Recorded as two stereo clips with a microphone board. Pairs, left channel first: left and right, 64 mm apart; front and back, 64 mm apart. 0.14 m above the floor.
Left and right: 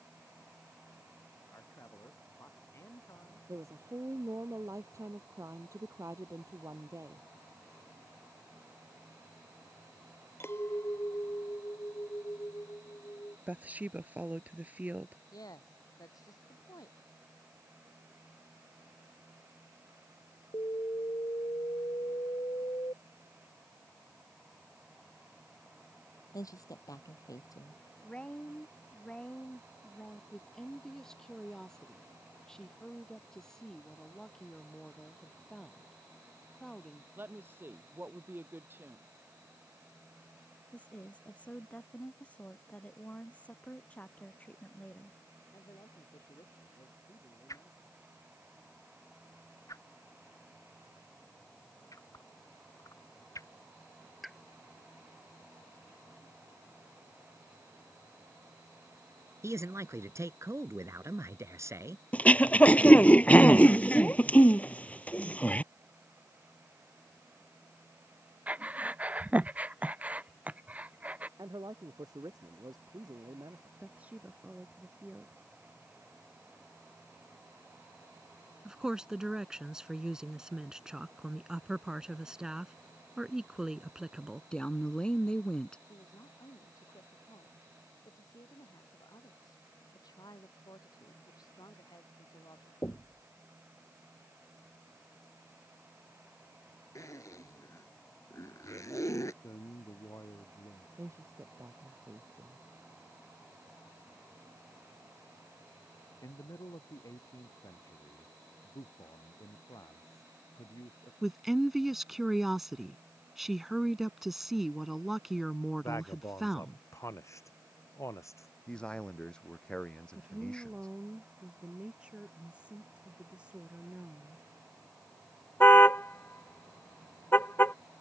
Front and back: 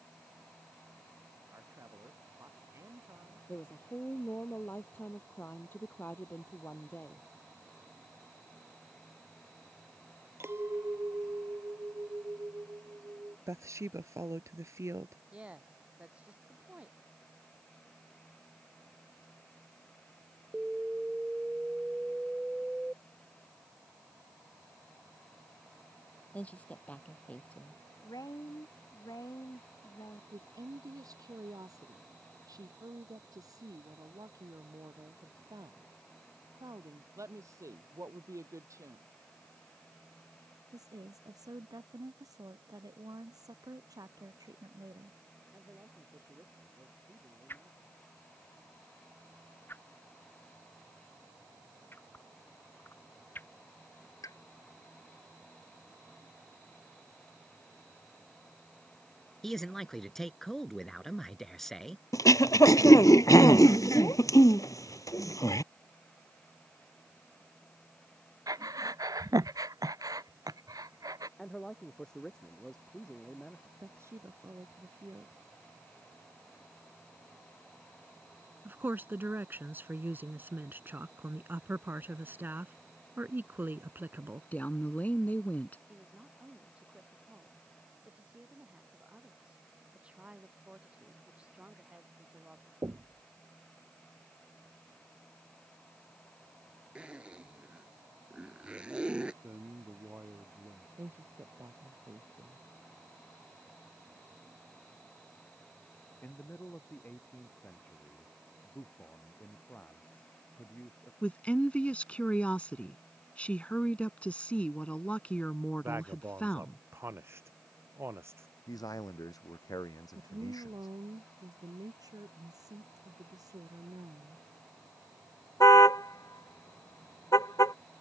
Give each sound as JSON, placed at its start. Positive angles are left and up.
{"t": 1.5, "sound": "a man speaking", "azimuth_deg": 135}
{"t": 3.5, "sound": "a woman speaking", "azimuth_deg": -55}
{"t": 10.4, "sound": "a clink", "azimuth_deg": 135}
{"t": 13.5, "sound": "a woman speaking", "azimuth_deg": -150}
{"t": 15.3, "sound": "a woman speaking", "azimuth_deg": 110}
{"t": 20.5, "sound": "an alarm", "azimuth_deg": 100}
{"t": 26.3, "sound": "a woman speaking", "azimuth_deg": 70}
{"t": 28.0, "sound": "a woman speaking", "azimuth_deg": 15}
{"t": 30.3, "sound": "a woman speaking", "azimuth_deg": 170}
{"t": 37.2, "sound": "a woman speaking", "azimuth_deg": -145}
{"t": 40.7, "sound": "a woman speaking", "azimuth_deg": 160}
{"t": 45.5, "sound": "a man speaking", "azimuth_deg": 125}
{"t": 47.5, "sound": "a whoosh", "azimuth_deg": 60}
{"t": 54.2, "sound": "a pop", "azimuth_deg": 0}
{"t": 59.4, "sound": "a man speaking", "azimuth_deg": -80}
{"t": 62.1, "sound": "throat clearing", "azimuth_deg": 25}
{"t": 68.5, "sound": "breathing", "azimuth_deg": -160}
{"t": 71.4, "sound": "a man speaking", "azimuth_deg": -80}
{"t": 73.8, "sound": "a woman speaking", "azimuth_deg": -150}
{"t": 78.7, "sound": "a woman speaking", "azimuth_deg": -160}
{"t": 84.5, "sound": "a woman speaking", "azimuth_deg": 30}
{"t": 85.9, "sound": "a woman speaking", "azimuth_deg": 105}
{"t": 92.8, "sound": "knocking", "azimuth_deg": 145}
{"t": 97.0, "sound": "a zipper", "azimuth_deg": 110}
{"t": 99.4, "sound": "a man speaking", "azimuth_deg": 125}
{"t": 101.0, "sound": "a woman speaking", "azimuth_deg": -130}
{"t": 106.2, "sound": "a man speaking", "azimuth_deg": 65}
{"t": 111.2, "sound": "a woman speaking", "azimuth_deg": -15}
{"t": 115.8, "sound": "a man speaking", "azimuth_deg": 130}
{"t": 118.7, "sound": "a man speaking", "azimuth_deg": 15}
{"t": 120.2, "sound": "a woman speaking", "azimuth_deg": -160}
{"t": 125.6, "sound": "a car horn", "azimuth_deg": 30}